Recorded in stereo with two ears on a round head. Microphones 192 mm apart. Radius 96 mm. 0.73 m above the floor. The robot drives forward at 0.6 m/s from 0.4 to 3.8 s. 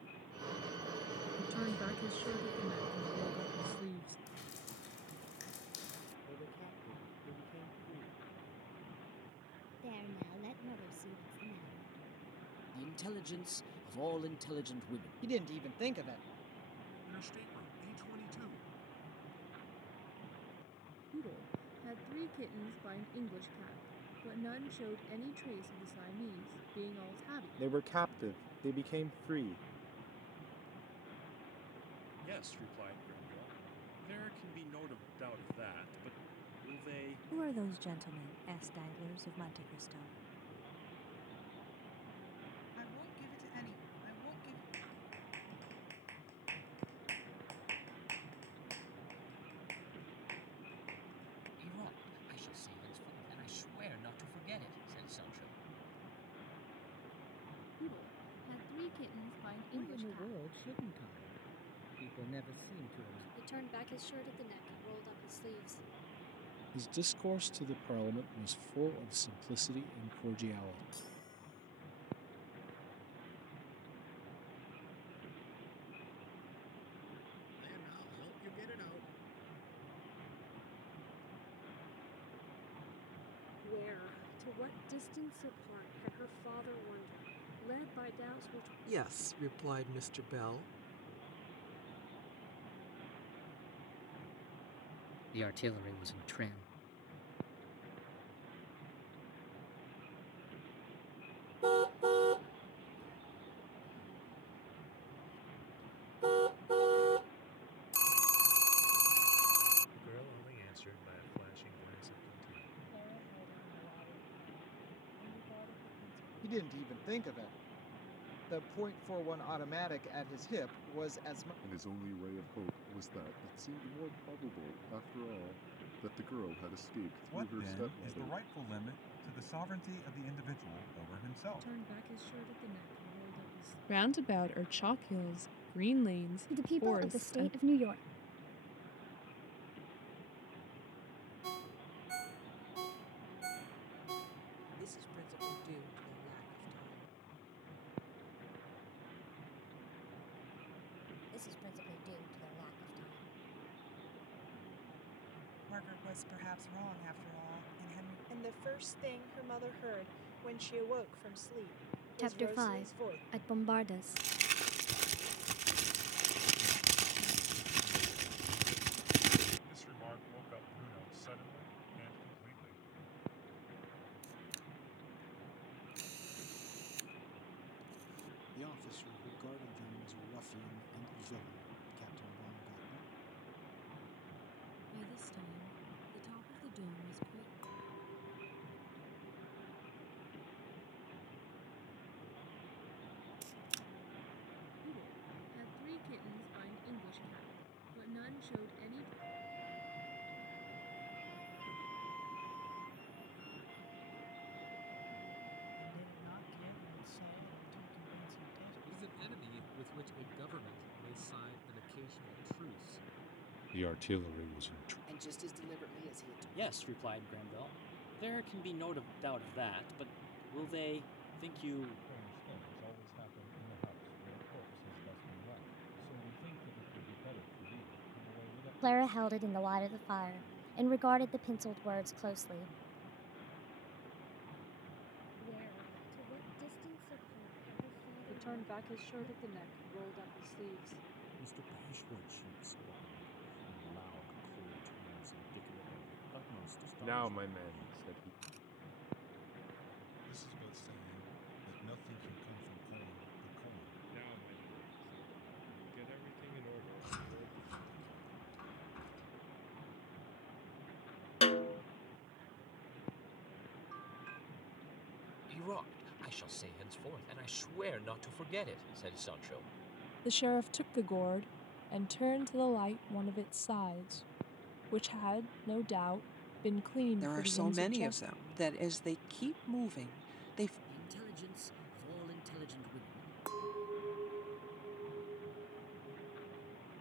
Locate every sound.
1.4 s a woman speaking: 10° right (ahead or behind)
4.3 s dripping: 65° left (ahead or behind)
6.2 s a man speaking: 35° left (ahead or behind)
9.8 s a woman speaking: 40° right (ahead or behind)
12.7 s a man speaking: 20° left (ahead or behind)
15.2 s a woman speaking: 30° right (ahead or behind)
17.1 s a man speaking: 85° right
21.1 s a woman speaking: 15° right (ahead or behind)
27.6 s a man speaking: 15° right (ahead or behind)
32.2 s a man speaking: 45° right (ahead or behind)
37.3 s a woman speaking: 10° right (ahead or behind)
42.8 s a woman speaking: 50° left (ahead or behind)
44.7 s a clap: 10° right (ahead or behind)
51.6 s a man speaking: 50° right (ahead or behind)
57.8 s a woman speaking: 55° left (ahead or behind)
59.7 s a man speaking: 10° left (ahead or behind)
63.4 s a woman speaking: 40° left (ahead or behind)
66.7 s a man speaking: 40° right (ahead or behind)
70.9 s a chime: 20° left (ahead or behind)
77.6 s a man speaking: 40° left (ahead or behind)
83.6 s a woman speaking: 55° left (ahead or behind)
88.9 s a woman speaking: 70° right (ahead or behind)
95.3 s a man speaking: 55° left (ahead or behind)
101.6 s a car horn: 30° right (ahead or behind)
107.9 s a phone ringing: 15° left (ahead or behind)
110.0 s a man speaking: 50° left (ahead or behind)
112.9 s a woman speaking: 35° left (ahead or behind)
116.4 s a woman speaking: 15° left (ahead or behind)
121.6 s a man speaking: 15° right (ahead or behind)
127.3 s a man speaking: 15° left (ahead or behind)
131.5 s a woman speaking: 40° right (ahead or behind)
133.9 s a woman speaking: 35° left (ahead or behind)
136.5 s a woman speaking: 40° right (ahead or behind)
141.4 s a ringtone: 50° right (ahead or behind)
144.8 s a woman speaking: 55° right (ahead or behind)
151.3 s a woman speaking: 20° left (ahead or behind)
155.7 s a woman speaking: 45° right (ahead or behind)
158.3 s a woman speaking: 40° right (ahead or behind)
162.2 s a woman speaking: 35° right (ahead or behind)
164.2 s crumpling: 35° right (ahead or behind)
169.7 s a man speaking: centre (ahead or behind)
174.2 s a camera shutter: 55° right (ahead or behind)
178.6 s a man speaking: 25° left (ahead or behind)
184.9 s a woman speaking: 30° right (ahead or behind)
187.6 s a clink: 80° left
193.4 s a camera shutter: 55° right (ahead or behind)
194.8 s a woman speaking: 60° right (ahead or behind)
199.2 s a flute: 5° left (ahead or behind)
205.8 s a man speaking: 80° left
208.9 s a man speaking: 25° right (ahead or behind)
213.7 s a man speaking: 30° left (ahead or behind)
215.1 s a man speaking: centre (ahead or behind)
216.6 s a man speaking: 30° left (ahead or behind)
222.1 s a man speaking: 35° left (ahead or behind)
228.8 s a woman speaking: 15° right (ahead or behind)
235.4 s a woman speaking: 40° left (ahead or behind)
238.3 s a woman speaking: 5° left (ahead or behind)
241.4 s a man speaking: 15° left (ahead or behind)
247.0 s a man speaking: 20° right (ahead or behind)
248.4 s a camera shutter: 35° right (ahead or behind)
250.3 s a man speaking: 65° left (ahead or behind)
254.1 s a man speaking: 55° right (ahead or behind)
257.0 s a cupboard door: 85° left
261.4 s a snare drum: 30° left (ahead or behind)
263.9 s a bell: 85° right
265.5 s a man speaking: 5° left (ahead or behind)
270.2 s a woman speaking: 25° left (ahead or behind)
277.2 s a woman speaking: 5° left (ahead or behind)
280.9 s a man speaking: 55° right (ahead or behind)
283.5 s a clink: 15° right (ahead or behind)